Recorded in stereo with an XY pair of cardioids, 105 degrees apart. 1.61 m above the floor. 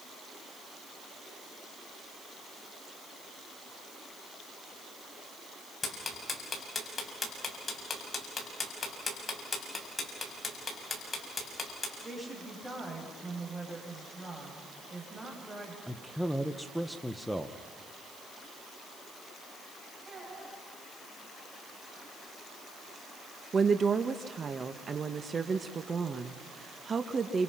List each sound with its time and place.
5.8 s ticking: 30° left, 6.5 m
12.0 s a woman speaking: 10° right, 8.5 m
15.9 s a man speaking: straight ahead, 1.5 m
20.1 s a child speaking: 40° right, 9.5 m
23.5 s a woman speaking: 35° right, 1.7 m